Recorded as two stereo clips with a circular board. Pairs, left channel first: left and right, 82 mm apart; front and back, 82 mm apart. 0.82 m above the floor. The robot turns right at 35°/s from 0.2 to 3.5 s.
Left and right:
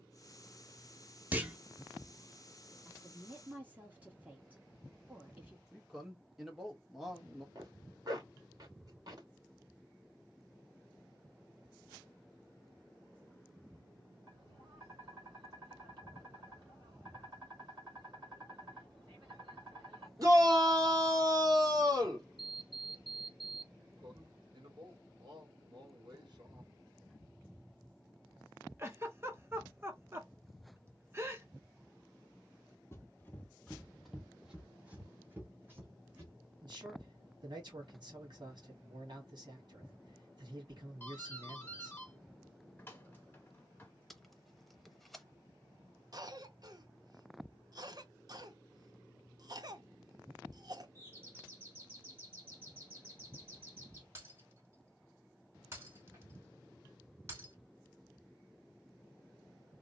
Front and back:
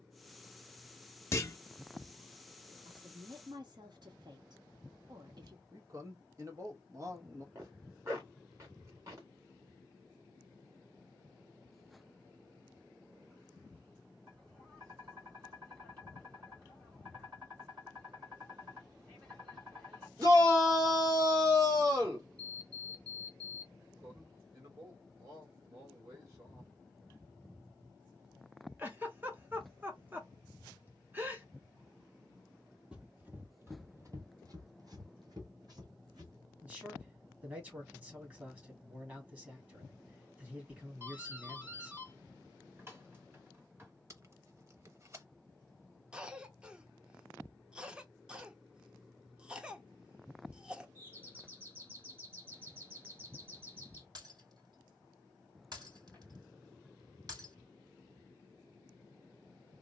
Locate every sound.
1.3 s a clunk: 30° right, 0.6 m; by 1.6 s 25° right, 0.6 m
2.9 s a woman speaking: straight behind, 1.1 m; by 5.6 s 160° right, 1.1 m
5.7 s a man speaking: 175° right, 1.1 m
7.5 s a zipper: 130° right, 1.8 m
14.3 s tapping: 135° right, 2.5 m
20.2 s a shout: 135° right, 1.9 m
22.4 s an alarm clock: 85° right, 0.8 m
23.8 s a man speaking: 125° right, 2.5 m
28.8 s a giggle: 130° right, 0.8 m
32.9 s running footsteps: 110° left, 0.9 m; by 36.4 s 145° right, 1.9 m
36.6 s a man speaking: 110° right, 1.9 m
41.0 s a doorbell: 140° left, 1.2 m
44.1 s tape being pulled: 175° left, 0.7 m
46.1 s a cough: 105° right, 0.8 m
51.0 s a doorbell: 140° right, 1.8 m
54.1 s breaking glass: 145° right, 2.5 m